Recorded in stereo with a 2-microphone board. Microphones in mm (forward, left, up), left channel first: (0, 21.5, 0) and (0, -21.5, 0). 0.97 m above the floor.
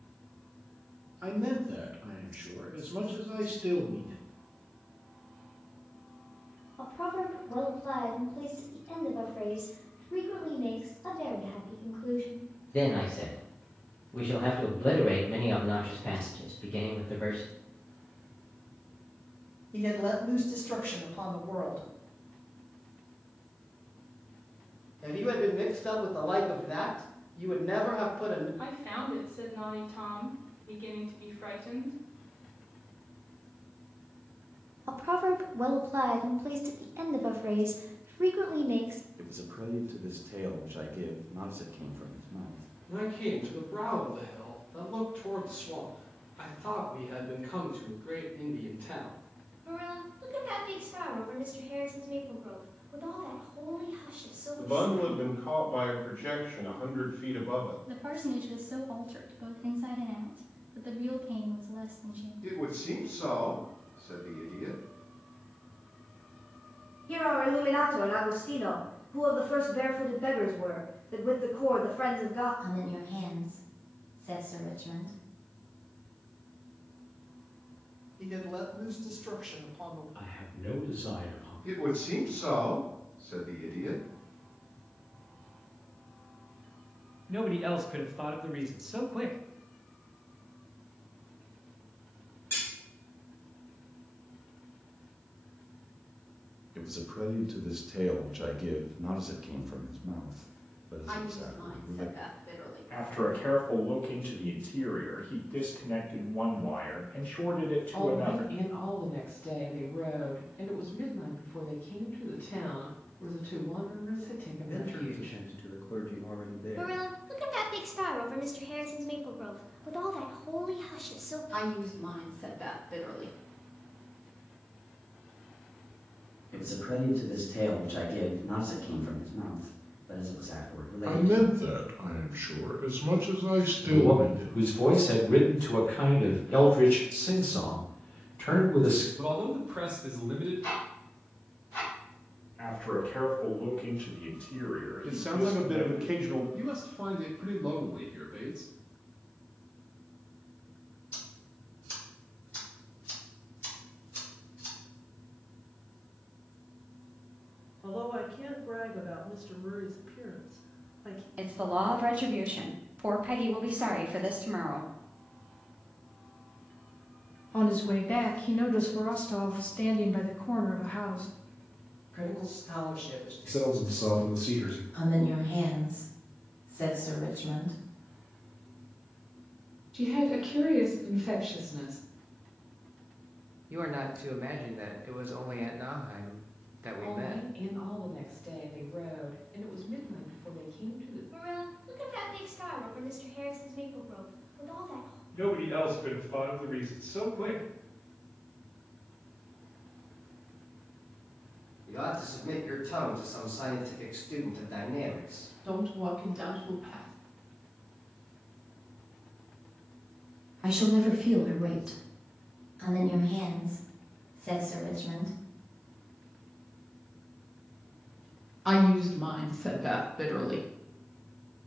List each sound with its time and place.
1.2 s a man speaking: 40° right (ahead or behind), 0.6 m
6.8 s a woman speaking: 70° left (ahead or behind), 1.4 m
12.7 s a man speaking: 40° left (ahead or behind), 0.8 m
19.7 s a woman speaking: 50° left (ahead or behind), 1.4 m
25.0 s a man speaking: 20° left (ahead or behind), 1.0 m
28.6 s a woman speaking: 70° left (ahead or behind), 1.9 m
34.9 s a woman speaking: 70° right (ahead or behind), 0.5 m
39.2 s a man speaking: 65° right (ahead or behind), 0.6 m
42.9 s a man speaking: 35° left (ahead or behind), 1.5 m
49.6 s a woman speaking: 40° right (ahead or behind), 0.9 m
54.6 s a man speaking: 75° left (ahead or behind), 2.0 m
57.9 s a woman speaking: 50° right (ahead or behind), 1.0 m
62.4 s a man speaking: 55° left (ahead or behind), 1.0 m
67.1 s a woman speaking: 40° left (ahead or behind), 1.0 m
72.6 s a woman speaking: 65° left (ahead or behind), 1.9 m
78.2 s a woman speaking: 5° right (ahead or behind), 1.2 m
80.2 s a man speaking: 50° left (ahead or behind), 1.7 m
81.6 s a man speaking: 45° left (ahead or behind), 1.6 m
87.3 s a man speaking: 10° right (ahead or behind), 0.6 m
92.5 s cutlery clinking: 65° left (ahead or behind), 1.9 m
96.8 s a man speaking: 10° right (ahead or behind), 0.7 m
101.1 s a woman speaking: 65° left (ahead or behind), 1.3 m
102.9 s a man speaking: 40° left (ahead or behind), 1.1 m
107.9 s a woman speaking: 60° left (ahead or behind), 1.9 m
114.7 s a man speaking: 65° left (ahead or behind), 0.8 m
116.8 s a woman speaking: centre (ahead or behind), 0.6 m
121.5 s a woman speaking: 30° left (ahead or behind), 1.1 m
126.5 s a man speaking: 70° left (ahead or behind), 1.6 m
131.1 s a man speaking: 70° right (ahead or behind), 0.6 m
133.8 s a man speaking: 50° left (ahead or behind), 1.6 m
139.2 s a man speaking: 35° right (ahead or behind), 0.9 m
140.6 s ticking: 65° left (ahead or behind), 1.6 m
142.6 s a man speaking: 30° left (ahead or behind), 1.5 m
145.0 s a man speaking: 15° right (ahead or behind), 0.7 m
146.5 s a man speaking: 15° right (ahead or behind), 0.6 m
151.1 s ticking: 60° left (ahead or behind), 1.2 m
157.8 s a woman speaking: 10° left (ahead or behind), 0.6 m
161.4 s a woman speaking: 35° right (ahead or behind), 0.6 m
167.5 s a woman speaking: 35° left (ahead or behind), 0.6 m
172.1 s a woman speaking: 55° left (ahead or behind), 1.5 m
173.4 s a man speaking: 55° left (ahead or behind), 0.7 m
174.9 s a woman speaking: 80° left, 1.9 m
179.9 s a woman speaking: 10° right (ahead or behind), 0.8 m
183.7 s a man speaking: 50° right (ahead or behind), 0.6 m
187.0 s a woman speaking: 15° left (ahead or behind), 1.3 m
191.3 s a woman speaking: 10° right (ahead or behind), 1.4 m
195.3 s a man speaking: 65° left (ahead or behind), 1.7 m
201.9 s a man speaking: 80° left, 1.8 m
205.6 s a woman speaking: 20° right (ahead or behind), 1.3 m
210.6 s a woman speaking: 20° right (ahead or behind), 1.1 m
212.8 s a woman speaking: 35° left (ahead or behind), 1.2 m
218.7 s a woman speaking: 5° left (ahead or behind), 0.6 m